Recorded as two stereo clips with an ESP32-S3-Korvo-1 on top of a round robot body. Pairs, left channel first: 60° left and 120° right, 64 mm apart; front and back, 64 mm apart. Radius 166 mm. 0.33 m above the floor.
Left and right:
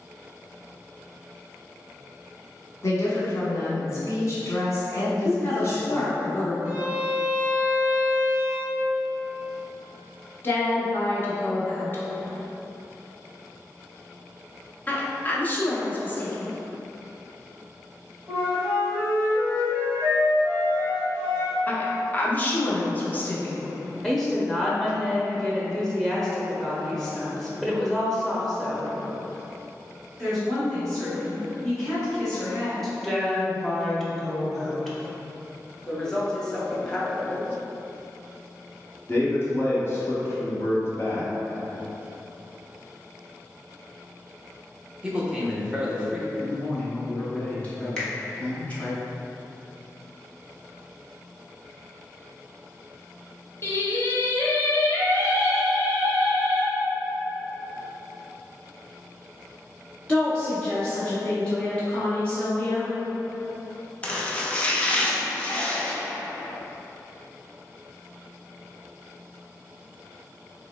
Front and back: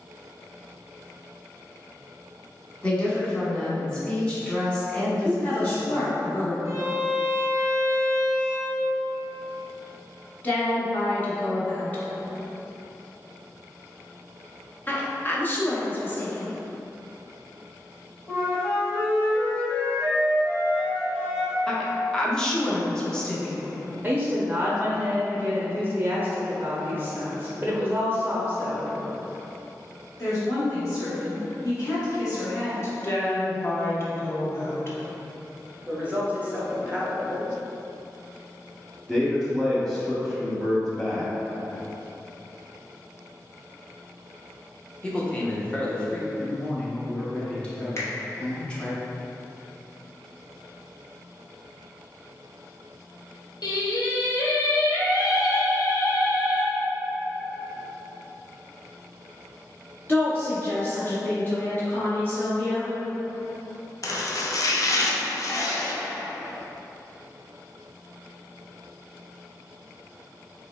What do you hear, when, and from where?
2.8 s a woman speaking: 60° left, 1.7 m
5.1 s a woman speaking: 35° left, 1.1 m
6.7 s a violin: 175° right, 1.1 m
10.4 s a woman speaking: 45° left, 1.0 m
14.9 s a woman speaking: 25° left, 0.9 m
18.3 s a flute: 70° right, 1.1 m
21.7 s a woman speaking: 65° left, 0.8 m
24.0 s a woman speaking: 150° left, 0.9 m
30.2 s a woman speaking: 20° right, 1.6 m
32.8 s a woman speaking: 30° right, 1.0 m
35.8 s a woman speaking: 130° left, 1.0 m
39.1 s a man speaking: 75° left, 1.3 m
45.0 s a man speaking: 60° right, 0.9 m
46.4 s a man speaking: 45° left, 1.2 m
48.0 s a finger snap: 20° right, 1.2 m
53.6 s singing: 5° left, 0.8 m
60.1 s a woman speaking: 10° left, 1.2 m
64.0 s chopping: 10° right, 0.6 m